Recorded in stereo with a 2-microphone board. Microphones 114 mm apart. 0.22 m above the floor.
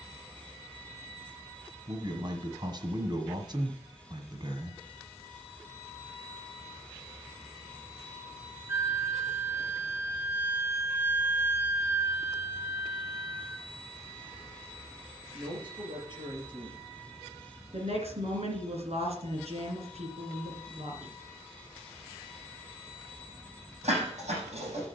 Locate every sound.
1.9 s a man speaking: 40° right (ahead or behind), 1.6 m
8.7 s a flute: 20° right (ahead or behind), 0.8 m
15.3 s a man speaking: 45° right (ahead or behind), 4.5 m
17.7 s a woman speaking: 65° right (ahead or behind), 2.5 m
23.8 s dishes clattering: 75° right (ahead or behind), 6 m